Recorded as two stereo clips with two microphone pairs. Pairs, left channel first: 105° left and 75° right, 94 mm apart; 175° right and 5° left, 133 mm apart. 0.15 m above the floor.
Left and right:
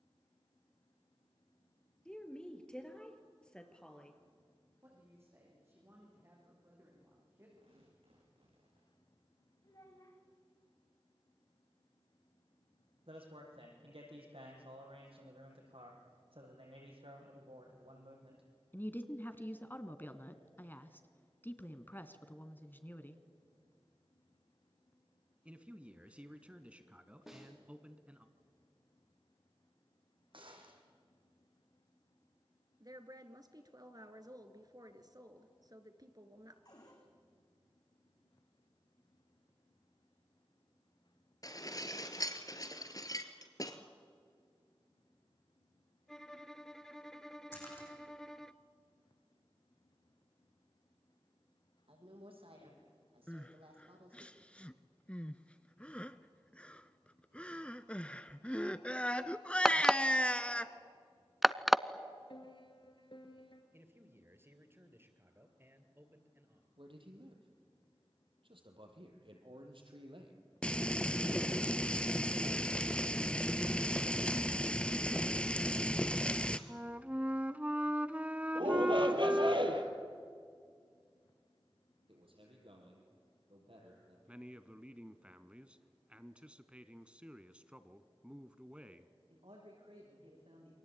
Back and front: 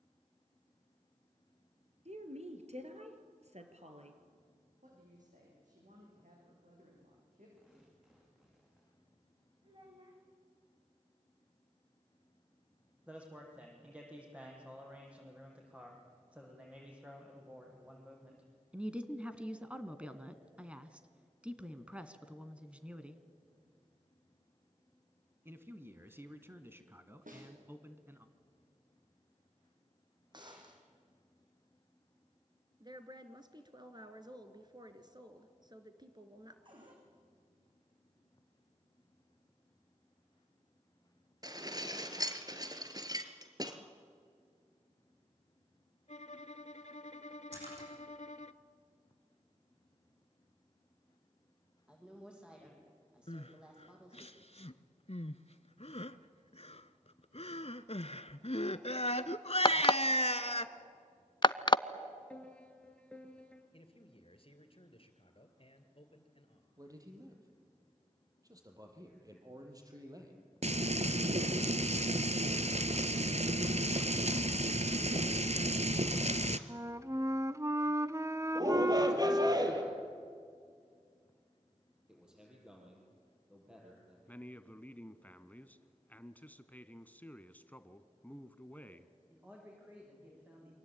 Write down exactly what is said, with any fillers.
"Dear me, did I?" said Polly. "What do you say? She wanted to have her brother-in-law kick you." Let us work then, and get these bags all arranged on the rim of the car, so that they may be thrown overboard in one movement. "And you didn't have to use the automobile nut?" I asked, deeply impressed with the woman's ingenuity. In a few years, he returned to Chicago and opened an office. Their bread must be twelve hours old before it is sold, so that people will not... I've no more cider. I sold the last bottle. Mm. In a few years, he returned to Chicago and opened an office. Where did he live? Just above here, in Orange Tree Lane. It was heavy going, though better than... Many of the leading families, anticipating serious trouble, moved away. The Audrey Craven he had found the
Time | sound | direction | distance
2.0 | a woman speaking | 25° left | 3.5 m
4.8 | a woman speaking | 15° right | 9 m
7.6 | tearing paper | 80° right | 8.5 m
9.6 | a child speaking | 50° left | 7.5 m
13.1 | a man speaking | 80° right | 6.5 m
18.7 | a woman speaking | 70° left | 1.6 m
25.4 | a man speaking | 25° right | 1.7 m
27.3 | a snare drum | 10° left | 7.5 m
30.3 | a gunshot | 55° right | 3.5 m
32.8 | a woman speaking | 45° right | 2.5 m
36.6 | a cupboard door | 55° left | 6 m
41.4 | dishes clattering | 60° left | 1.8 m
46.1 | a violin | 175° right | 0.8 m
47.5 | a splash | 35° left | 8.5 m
51.9 | a woman speaking | 80° right | 7.5 m
53.3 | crying | 175° left | 0.9 m
59.6 | an alarm clock | 165° right | 0.5 m
62.3 | a piano | 105° left | 3 m
63.7 | a man speaking | 140° right | 3 m
66.8 | a man speaking | 60° right | 4 m
70.6 | frying | 25° left | 1.1 m
76.7 | a flute | 25° right | 0.6 m
78.5 | a shout | 55° right | 3.5 m
82.1 | a man speaking | 80° right | 5.5 m
84.3 | a man speaking | 130° right | 1.1 m
89.3 | a man speaking | 75° right | 9.5 m